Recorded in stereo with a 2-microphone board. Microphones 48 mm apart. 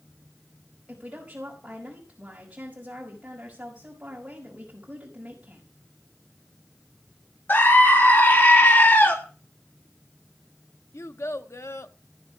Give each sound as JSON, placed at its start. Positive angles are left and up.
{"t": 0.9, "sound": "a woman speaking", "side_deg": -20, "distance_m": 5.0}
{"t": 7.5, "sound": "a scream", "side_deg": 45, "distance_m": 1.9}
{"t": 10.9, "sound": "a child speaking", "side_deg": 75, "distance_m": 1.0}